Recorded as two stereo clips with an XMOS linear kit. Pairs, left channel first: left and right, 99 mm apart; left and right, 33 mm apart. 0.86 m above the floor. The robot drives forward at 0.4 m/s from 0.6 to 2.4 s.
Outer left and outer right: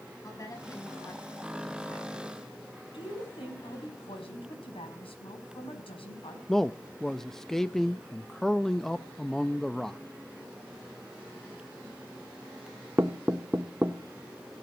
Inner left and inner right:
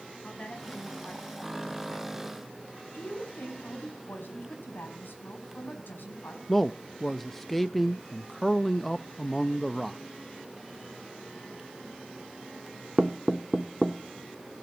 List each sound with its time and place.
0.2 s a woman speaking: 35° left (ahead or behind), 6.5 m; by 2.3 s 30° left (ahead or behind), 7 m
2.9 s a woman speaking: 65° left (ahead or behind), 5 m
6.5 s a man speaking: 5° left (ahead or behind), 0.6 m
13.0 s knocking: 20° right (ahead or behind), 0.9 m